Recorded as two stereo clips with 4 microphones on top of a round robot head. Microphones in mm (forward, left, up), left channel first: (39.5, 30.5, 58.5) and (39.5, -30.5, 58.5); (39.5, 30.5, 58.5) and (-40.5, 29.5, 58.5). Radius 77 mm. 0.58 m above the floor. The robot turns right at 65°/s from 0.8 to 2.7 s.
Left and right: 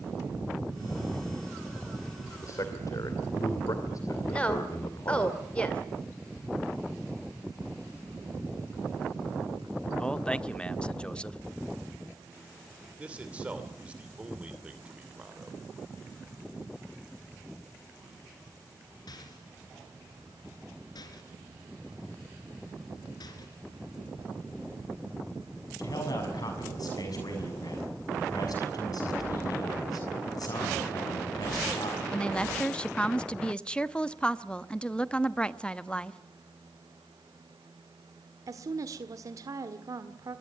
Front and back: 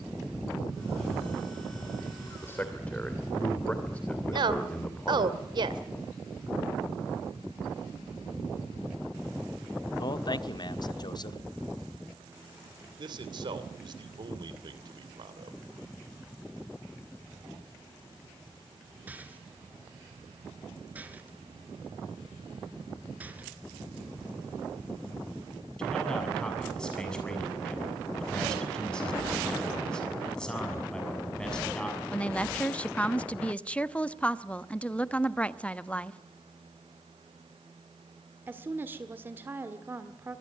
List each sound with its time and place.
2.4 s a man speaking: 55° left, 3 m; by 5.3 s 75° left, 3 m
4.3 s a woman speaking: 160° left, 2.5 m
10.0 s a man speaking: 20° left, 1.4 m
13.0 s a man speaking: 160° right, 3 m
19.1 s a rattle: 110° left, 3 m
25.8 s a man speaking: 80° left, 6.5 m
32.1 s a woman speaking: 45° left, 1.0 m
38.5 s a woman speaking: 115° right, 1.6 m